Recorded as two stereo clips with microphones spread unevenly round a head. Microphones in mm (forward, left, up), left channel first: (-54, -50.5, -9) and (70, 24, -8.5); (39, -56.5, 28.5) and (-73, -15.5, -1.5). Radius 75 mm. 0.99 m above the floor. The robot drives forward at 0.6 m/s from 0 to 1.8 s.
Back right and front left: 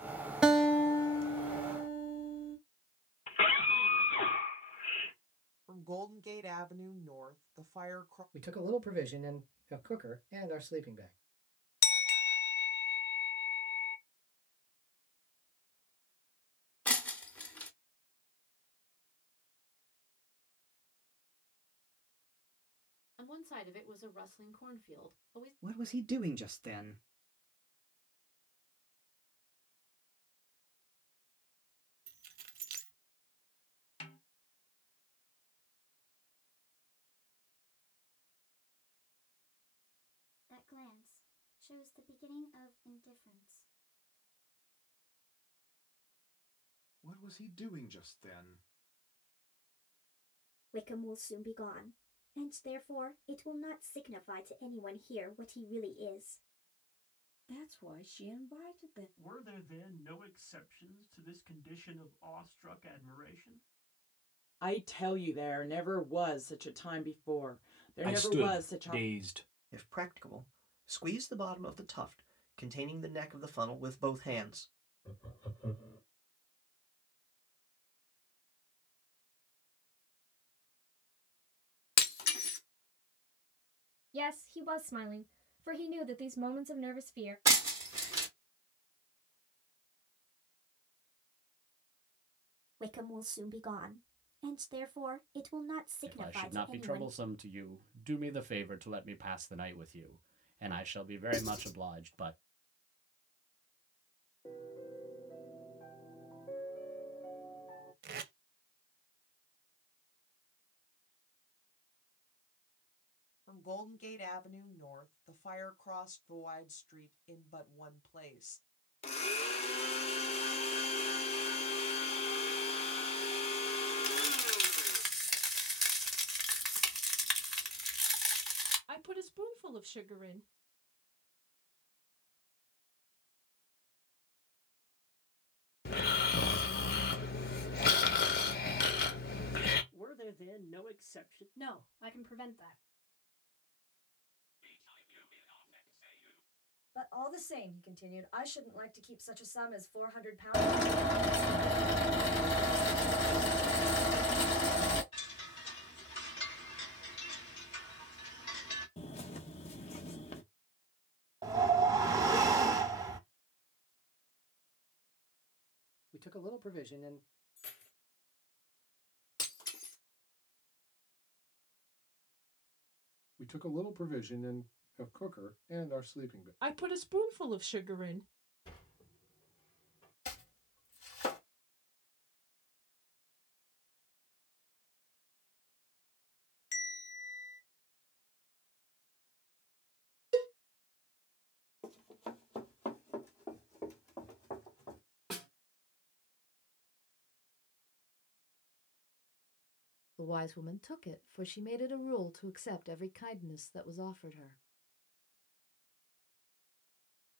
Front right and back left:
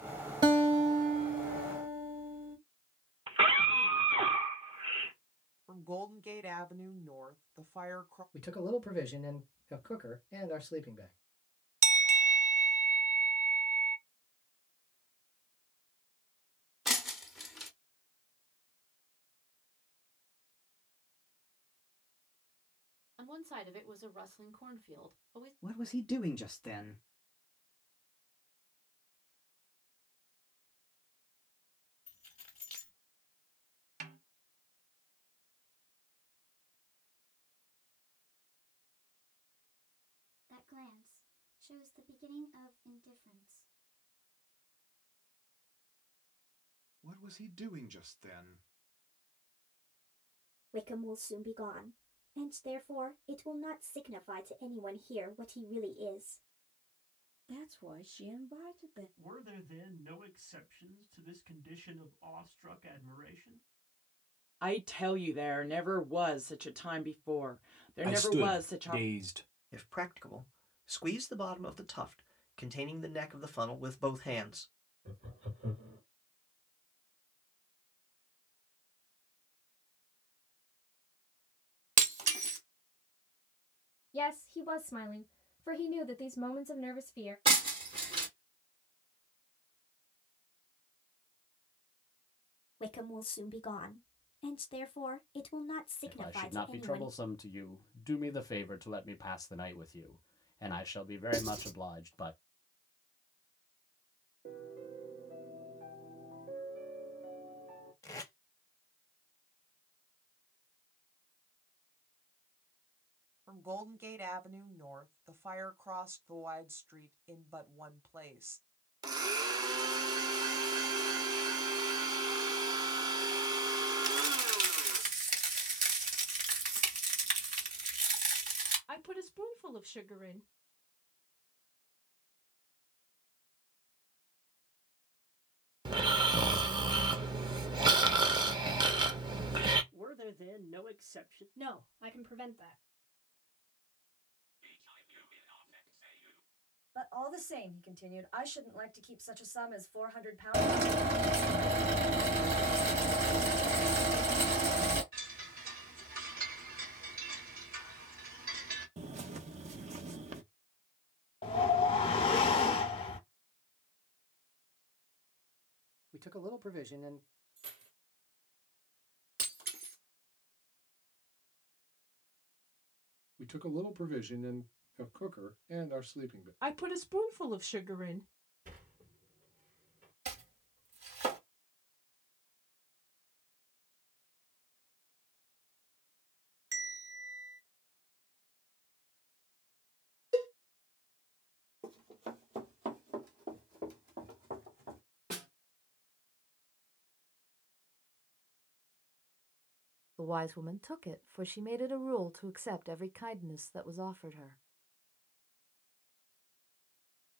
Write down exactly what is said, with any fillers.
From Golden Gate Avenue north, the fire... We took a little provision and a cooker and our sleeping bag. On one side of it was a rustling cornfield. Always... What was he doing just then? That glance shows the beginning of indifference. What was he doing just then? Wickham will soon be gone, and therefore it will not signify to anyone here what he really is. That's why she invited them. Were there then no exceptions to this condition of awestruck admiration? I tell you, there never was such a time before. There I never stood was such a... dazed. If practicable, squeeze the bottom of the tuft containing the neck of the funnel with both hands. Yes, he was smiling, for he knew that these moments of nervous fear Wickham will soon be gone, and therefore it will not signify to anyone. If I should not be troublesome to you, do me the favor to let me pass the night with you, and I shall be very much obliged, but... From Golden Gate Avenue north, the fire crossed the wide street in but one place. I put a spoonful of sugar in. Were there then no exception? No, I can prevent that. But all the same, he continued, I shouldn't like to keep such a sum as four hundred pounds. We took a little provision and... We took a little provision and a cooker and our sleeping bag. I put a spoonful of sugar in. The wise woman took it, for she made it a rule to accept every kindness that was offered her.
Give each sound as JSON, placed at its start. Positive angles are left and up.
{"t": 0.4, "sound": "a guitar", "azimuth_deg": 105, "distance_m": 0.6}
{"t": 3.3, "sound": "a scream", "azimuth_deg": 170, "distance_m": 1.1}
{"t": 5.7, "sound": "a woman speaking", "azimuth_deg": 100, "distance_m": 0.6}
{"t": 8.3, "sound": "a man speaking", "azimuth_deg": 70, "distance_m": 1.3}
{"t": 11.8, "sound": "a bell", "azimuth_deg": -165, "distance_m": 0.7}
{"t": 16.9, "sound": "breaking glass", "azimuth_deg": -80, "distance_m": 0.5}
{"t": 23.2, "sound": "a woman speaking", "azimuth_deg": 175, "distance_m": 1.9}
{"t": 25.6, "sound": "a man speaking", "azimuth_deg": 70, "distance_m": 1.0}
{"t": 32.1, "sound": "keys jangling", "azimuth_deg": 60, "distance_m": 0.5}
{"t": 34.0, "sound": "a snare drum", "azimuth_deg": 160, "distance_m": 0.6}
{"t": 40.5, "sound": "a woman speaking", "azimuth_deg": 145, "distance_m": 1.6}
{"t": 47.0, "sound": "a man speaking", "azimuth_deg": 150, "distance_m": 1.0}
{"t": 50.7, "sound": "a woman speaking", "azimuth_deg": 170, "distance_m": 1.7}
{"t": 57.5, "sound": "a woman speaking", "azimuth_deg": 130, "distance_m": 1.2}
{"t": 59.2, "sound": "a man speaking", "azimuth_deg": 150, "distance_m": 2.5}
{"t": 64.6, "sound": "a woman speaking", "azimuth_deg": 180, "distance_m": 0.6}
{"t": 68.0, "sound": "a man speaking", "azimuth_deg": 110, "distance_m": 0.8}
{"t": 69.7, "sound": "a man speaking", "azimuth_deg": 90, "distance_m": 1.0}
{"t": 75.0, "sound": "laughter", "azimuth_deg": 140, "distance_m": 1.8}
{"t": 82.0, "sound": "breaking glass", "azimuth_deg": -170, "distance_m": 1.1}
{"t": 84.1, "sound": "a woman speaking", "azimuth_deg": 55, "distance_m": 0.8}
{"t": 87.5, "sound": "breaking glass", "azimuth_deg": 105, "distance_m": 1.1}
{"t": 92.8, "sound": "a woman speaking", "azimuth_deg": 0, "distance_m": 0.7}
{"t": 96.1, "sound": "a man speaking", "azimuth_deg": 50, "distance_m": 0.6}
{"t": 101.3, "sound": "writing", "azimuth_deg": 150, "distance_m": 1.7}
{"t": 104.5, "sound": "a piano", "azimuth_deg": 140, "distance_m": 1.1}
{"t": 108.0, "sound": "tape being pulled", "azimuth_deg": 55, "distance_m": 0.5}
{"t": 113.5, "sound": "a woman speaking", "azimuth_deg": -155, "distance_m": 0.9}
{"t": 119.0, "sound": "a blender", "azimuth_deg": 175, "distance_m": 0.6}
{"t": 124.0, "sound": "a crack", "azimuth_deg": 120, "distance_m": 0.9}
{"t": 128.9, "sound": "a woman speaking", "azimuth_deg": 85, "distance_m": 0.7}
{"t": 135.8, "sound": "snoring", "azimuth_deg": -165, "distance_m": 0.7}
{"t": 139.9, "sound": "a man speaking", "azimuth_deg": 150, "distance_m": 0.8}
{"t": 141.6, "sound": "a woman speaking", "azimuth_deg": 150, "distance_m": 1.7}
{"t": 144.6, "sound": "whispering", "azimuth_deg": 160, "distance_m": 0.5}
{"t": 146.9, "sound": "a woman speaking", "azimuth_deg": 155, "distance_m": 2.0}
{"t": 150.5, "sound": "a drill", "azimuth_deg": 150, "distance_m": 2.5}
{"t": 155.1, "sound": "a chime", "azimuth_deg": 155, "distance_m": 1.9}
{"t": 159.0, "sound": "a bird", "azimuth_deg": 160, "distance_m": 0.6}
{"t": 161.4, "sound": "a whoosh", "azimuth_deg": -35, "distance_m": 0.5}
{"t": 166.1, "sound": "a man speaking", "azimuth_deg": 165, "distance_m": 0.7}
{"t": 167.6, "sound": "keys jangling", "azimuth_deg": -170, "distance_m": 1.9}
{"t": 169.4, "sound": "breaking glass", "azimuth_deg": 150, "distance_m": 1.7}
{"t": 173.4, "sound": "a man speaking", "azimuth_deg": 140, "distance_m": 1.1}
{"t": 176.6, "sound": "a woman speaking", "azimuth_deg": 95, "distance_m": 0.7}
{"t": 178.7, "sound": "a sliding door", "azimuth_deg": 150, "distance_m": 2.0}
{"t": 180.2, "sound": "chopping", "azimuth_deg": 165, "distance_m": 1.7}
{"t": 186.7, "sound": "a bell", "azimuth_deg": -170, "distance_m": 0.8}
{"t": 190.3, "sound": "a cowbell", "azimuth_deg": 90, "distance_m": 0.6}
{"t": 191.8, "sound": "running footsteps", "azimuth_deg": 110, "distance_m": 1.0}
{"t": 195.3, "sound": "a snare drum", "azimuth_deg": 120, "distance_m": 1.5}
{"t": 200.2, "sound": "a woman speaking", "azimuth_deg": -145, "distance_m": 0.6}